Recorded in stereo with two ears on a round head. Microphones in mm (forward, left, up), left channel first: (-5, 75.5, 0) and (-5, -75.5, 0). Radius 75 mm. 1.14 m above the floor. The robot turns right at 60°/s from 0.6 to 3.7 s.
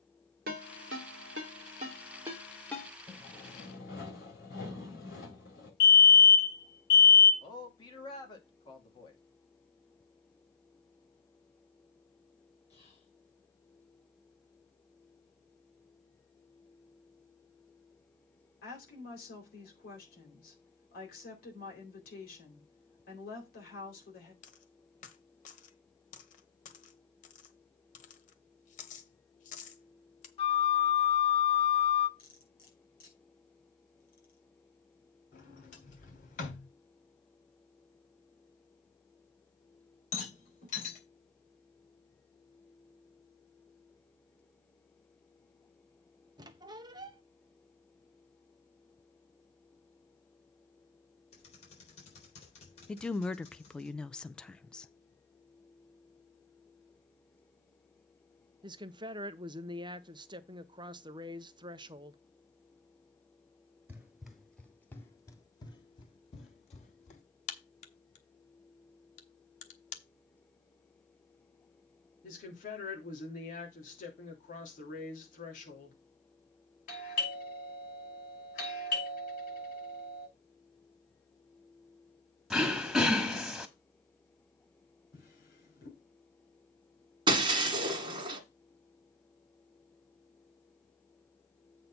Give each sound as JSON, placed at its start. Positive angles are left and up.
{"t": 0.5, "sound": "a ringtone", "side_deg": -65, "distance_m": 2.5}
{"t": 3.1, "sound": "sawing", "azimuth_deg": 20, "distance_m": 4.0}
{"t": 5.8, "sound": "a fire alarm", "side_deg": 65, "distance_m": 3.0}
{"t": 7.4, "sound": "a man speaking", "side_deg": 25, "distance_m": 2.5}
{"t": 12.7, "sound": "whispering", "side_deg": 40, "distance_m": 2.5}
{"t": 18.6, "sound": "a woman speaking", "side_deg": 60, "distance_m": 4.0}
{"t": 24.4, "sound": "a dropped coin", "side_deg": 50, "distance_m": 1.3}
{"t": 30.4, "sound": "a flute", "side_deg": 35, "distance_m": 0.6}
{"t": 32.2, "sound": "cutlery clinking", "side_deg": 55, "distance_m": 6.0}
{"t": 35.3, "sound": "a sliding door", "side_deg": 50, "distance_m": 3.5}
{"t": 40.1, "sound": "a rattle", "side_deg": 45, "distance_m": 3.0}
{"t": 46.4, "sound": "a squeak", "side_deg": -25, "distance_m": 0.8}
{"t": 51.3, "sound": "typing on a keyboard", "side_deg": 40, "distance_m": 3.5}
{"t": 52.9, "sound": "a woman speaking", "side_deg": 5, "distance_m": 0.6}
{"t": 58.6, "sound": "a woman speaking", "side_deg": -25, "distance_m": 0.6}
{"t": 63.9, "sound": "running footsteps", "side_deg": -10, "distance_m": 1.5}
{"t": 67.5, "sound": "a crack", "side_deg": 45, "distance_m": 1.2}
{"t": 72.2, "sound": "a woman speaking", "side_deg": 50, "distance_m": 3.0}
{"t": 76.9, "sound": "a doorbell", "side_deg": 55, "distance_m": 6.5}
{"t": 82.5, "sound": "throat clearing", "side_deg": 0, "distance_m": 1.3}
{"t": 85.1, "sound": "a drawer", "side_deg": 55, "distance_m": 5.5}
{"t": 87.3, "sound": "breaking glass", "side_deg": -30, "distance_m": 1.7}